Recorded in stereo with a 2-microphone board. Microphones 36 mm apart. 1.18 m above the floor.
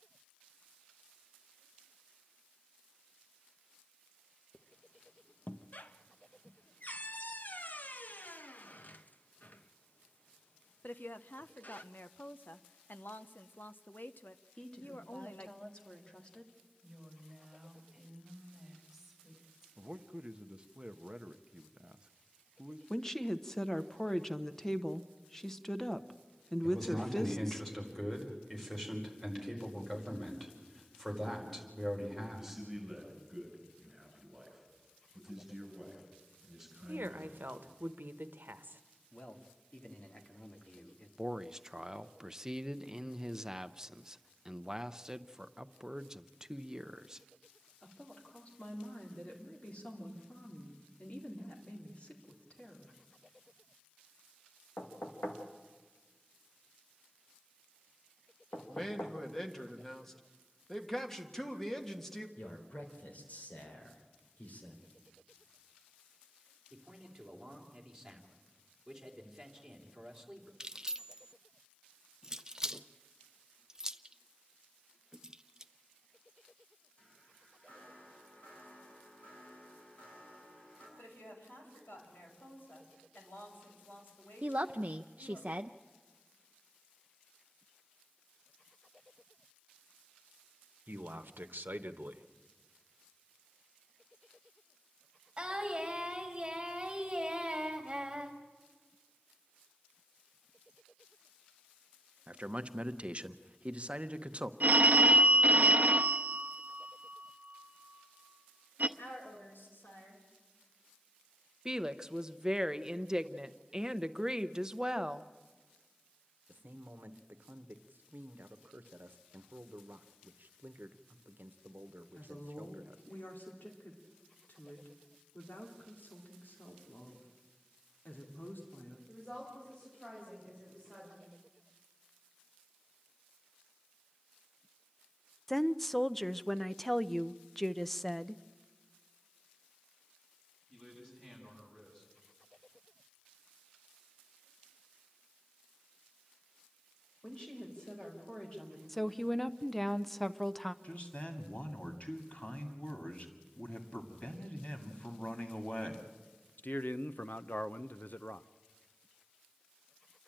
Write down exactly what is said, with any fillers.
But if you have half forgotten Mariposa, and long since lost the way to it, Each you are only like... talents were entrusted. You're now in the mix. Of what good is a display of rhetoric, he would ask. Who is... When she had set our porridge on the table, she stood up, and with her fists... It was not in the interest of good, efficient, and capable government. For that, we already have. Easily led a good and happy life, with his dear wife and his kind... Here, I felt, would be the test. Well, even in an economic view, it... Bori's trial proceeded in his absence and lasted for upwards of two years. A thought crossed my mind that it might be someone from you, and even that made me sick with terror. The man who had entered announced, "They've captured two of the engine steal..." Your breakfast, sir, he said. He pointed to a long, heavy salmon, which had been fetched in for a sleeper. But if you have half forgotten Mariposa, and long since lost the way... He loved me, she said. He laughed excitedly. Oh yeah, yeah, yeah. After much meditation, he decided to consult. Our orders, sire. Felix was very indignant and aggrieved as well. The same moment, the convict screamed out a curse at us and hurled a rock which splintered up against the boulder which had sheltered us. We are subjected to it without consulting self-love, as imposed by us. The result was as surprising as it was sudden. Send soldiers when I tell you, Judas said. He laid his hand on her wrist. When she had set our porridge on the... So he went up and down several times. Just then, one or two kind words would have prevented him from running away. Steered in from Mount Darwin to visit Rock.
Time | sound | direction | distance
4.5 | a squeak | 50° left (ahead or behind) | 0.7 m
10.8 | a woman speaking | 65° left (ahead or behind) | 0.6 m
14.6 | a woman speaking | 25° left (ahead or behind) | 2 m
16.8 | a woman speaking | 5° right (ahead or behind) | 6 m
19.8 | a man speaking | 30° right (ahead or behind) | 0.8 m
22.9 | a woman speaking | 10° left (ahead or behind) | 0.9 m
26.6 | a man speaking | 10° left (ahead or behind) | 5 m
32.4 | a man speaking | 10° right (ahead or behind) | 9 m
36.9 | a woman speaking | 65° right (ahead or behind) | 1.1 m
39.1 | a man speaking | 40° left (ahead or behind) | 2 m
41.2 | a man speaking | 15° right (ahead or behind) | 0.6 m
47.8 | a woman speaking | 35° left (ahead or behind) | 3.5 m
54.8 | knocking | 80° left | 1.9 m
58.7 | a man speaking | 10° left (ahead or behind) | 1.7 m
62.4 | a man speaking | 50° left (ahead or behind) | 3.5 m
66.7 | a man speaking | 5° right (ahead or behind) | 3.5 m
70.6 | keys jangling | 15° right (ahead or behind) | 0.6 m
77.0 | a chime | 40° left (ahead or behind) | 8 m
81.0 | a woman speaking | 80° left | 6.5 m
84.4 | a woman speaking | 45° right (ahead or behind) | 0.5 m
90.9 | a man speaking | 70° right (ahead or behind) | 1.0 m
95.4 | singing | 25° right (ahead or behind) | 3 m
102.3 | a man speaking | 35° right (ahead or behind) | 0.9 m
104.6 | a phone ringing | 55° right (ahead or behind) | 0.8 m
109.0 | a woman speaking | 80° left | 4.5 m
111.7 | a woman speaking | 20° right (ahead or behind) | 0.8 m
116.5 | a man speaking | 65° right (ahead or behind) | 1.1 m
122.2 | a woman speaking | 65° left (ahead or behind) | 2.5 m
129.1 | a woman speaking | 30° left (ahead or behind) | 5 m
135.5 | a woman speaking | 5° left (ahead or behind) | 0.5 m
140.7 | a man speaking | 10° left (ahead or behind) | 8 m
147.2 | a woman speaking | 25° left (ahead or behind) | 5 m
148.9 | a woman speaking | 5° left (ahead or behind) | 0.6 m
150.8 | a man speaking | 45° left (ahead or behind) | 1.9 m
156.6 | a man speaking | 55° left (ahead or behind) | 0.6 m